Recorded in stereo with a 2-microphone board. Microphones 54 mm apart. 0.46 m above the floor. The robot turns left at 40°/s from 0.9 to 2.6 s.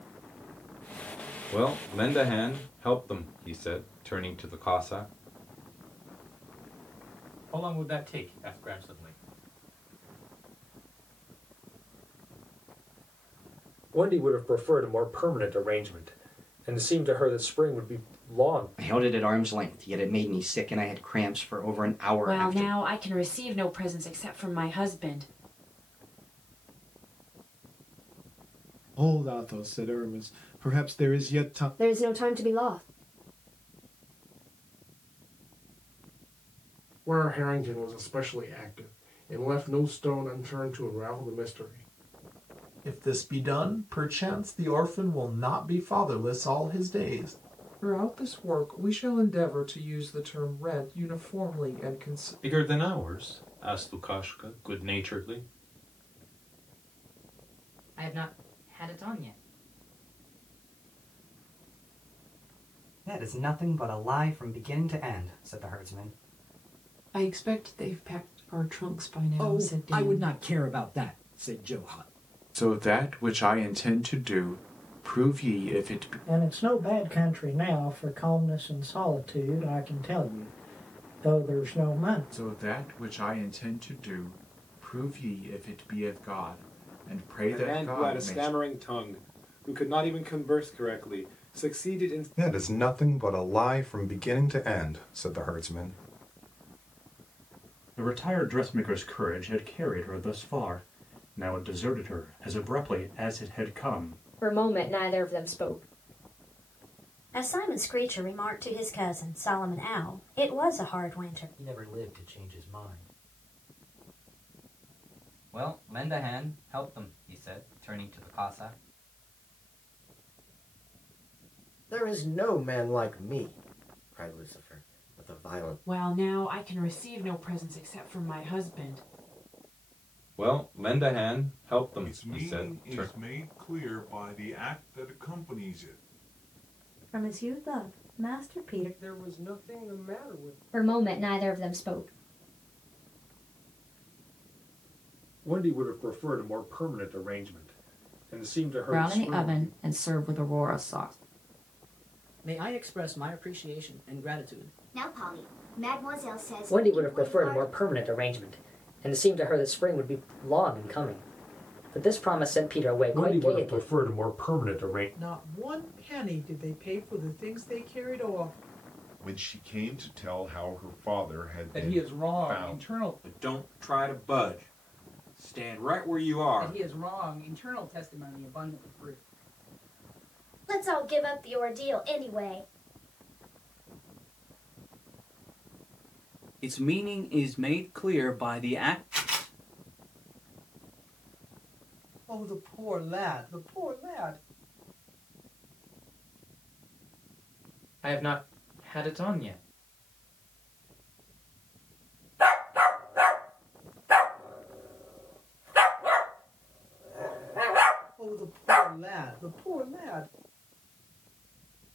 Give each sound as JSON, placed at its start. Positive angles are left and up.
{"t": 1.5, "sound": "a man speaking", "side_deg": 5, "distance_m": 1.1}
{"t": 7.5, "sound": "a man speaking", "side_deg": -30, "distance_m": 2.0}
{"t": 13.9, "sound": "a man speaking", "side_deg": -35, "distance_m": 1.4}
{"t": 18.8, "sound": "a man speaking", "side_deg": -10, "distance_m": 0.8}
{"t": 22.2, "sound": "a woman speaking", "side_deg": -15, "distance_m": 1.8}
{"t": 29.0, "sound": "a man speaking", "side_deg": -20, "distance_m": 0.7}
{"t": 31.8, "sound": "a woman speaking", "side_deg": -30, "distance_m": 1.2}
{"t": 37.1, "sound": "a man speaking", "side_deg": -15, "distance_m": 1.5}
{"t": 42.9, "sound": "a man speaking", "side_deg": -55, "distance_m": 1.8}
{"t": 47.8, "sound": "a woman speaking", "side_deg": 0, "distance_m": 2.0}
{"t": 52.4, "sound": "a man speaking", "side_deg": -20, "distance_m": 1.5}
{"t": 58.0, "sound": "a man speaking", "side_deg": -35, "distance_m": 1.5}
{"t": 63.1, "sound": "a man speaking", "side_deg": -25, "distance_m": 1.8}
{"t": 67.1, "sound": "a woman speaking", "side_deg": -15, "distance_m": 1.5}
{"t": 69.4, "sound": "a man speaking", "side_deg": -20, "distance_m": 0.9}
{"t": 72.5, "sound": "a man speaking", "side_deg": -5, "distance_m": 0.8}
{"t": 76.3, "sound": "a man speaking", "side_deg": -20, "distance_m": 1.6}
{"t": 82.3, "sound": "a man speaking", "side_deg": 10, "distance_m": 1.7}
{"t": 87.5, "sound": "a man speaking", "side_deg": 15, "distance_m": 1.0}
{"t": 92.4, "sound": "a man speaking", "side_deg": 15, "distance_m": 0.8}
{"t": 98.0, "sound": "a man speaking", "side_deg": 0, "distance_m": 1.9}
{"t": 104.4, "sound": "a woman speaking", "side_deg": 40, "distance_m": 1.1}
{"t": 107.3, "sound": "a woman speaking", "side_deg": 45, "distance_m": 1.3}
{"t": 111.6, "sound": "a man speaking", "side_deg": -45, "distance_m": 2.5}
{"t": 115.5, "sound": "a man speaking", "side_deg": -45, "distance_m": 2.5}
{"t": 121.9, "sound": "a man speaking", "side_deg": 30, "distance_m": 1.0}
{"t": 125.9, "sound": "a woman speaking", "side_deg": 10, "distance_m": 1.4}
{"t": 130.4, "sound": "a man speaking", "side_deg": -15, "distance_m": 1.1}
{"t": 132.1, "sound": "a man speaking", "side_deg": -5, "distance_m": 2.0}
{"t": 137.1, "sound": "a woman speaking", "side_deg": -20, "distance_m": 1.5}
{"t": 139.0, "sound": "a woman speaking", "side_deg": 5, "distance_m": 1.6}
{"t": 140.7, "sound": "a woman speaking", "side_deg": -5, "distance_m": 1.9}
{"t": 145.4, "sound": "a man speaking", "side_deg": -20, "distance_m": 1.4}
{"t": 148.9, "sound": "a woman speaking", "side_deg": -15, "distance_m": 0.7}
{"t": 152.4, "sound": "a man speaking", "side_deg": -30, "distance_m": 1.0}
{"t": 154.9, "sound": "a woman speaking", "side_deg": 0, "distance_m": 2.0}
{"t": 156.7, "sound": "a man speaking", "side_deg": 15, "distance_m": 1.1}
{"t": 163.1, "sound": "a man speaking", "side_deg": 30, "distance_m": 1.4}
{"t": 165.2, "sound": "a woman speaking", "side_deg": -15, "distance_m": 1.9}
{"t": 169.2, "sound": "a man speaking", "side_deg": -20, "distance_m": 1.1}
{"t": 171.7, "sound": "a woman speaking", "side_deg": 0, "distance_m": 1.5}
{"t": 173.2, "sound": "a man speaking", "side_deg": -5, "distance_m": 1.3}
{"t": 176.6, "sound": "a woman speaking", "side_deg": -35, "distance_m": 1.8}
{"t": 180.7, "sound": "a woman speaking", "side_deg": 5, "distance_m": 1.4}
{"t": 186.6, "sound": "a man speaking", "side_deg": -5, "distance_m": 0.9}
{"t": 189.1, "sound": "a camera shutter", "side_deg": -15, "distance_m": 1.3}
{"t": 192.3, "sound": "a man speaking", "side_deg": -45, "distance_m": 2.5}
{"t": 198.0, "sound": "a man speaking", "side_deg": -5, "distance_m": 1.9}
{"t": 202.4, "sound": "a dog barking", "side_deg": -40, "distance_m": 1.7}
{"t": 208.2, "sound": "a man speaking", "side_deg": -40, "distance_m": 1.8}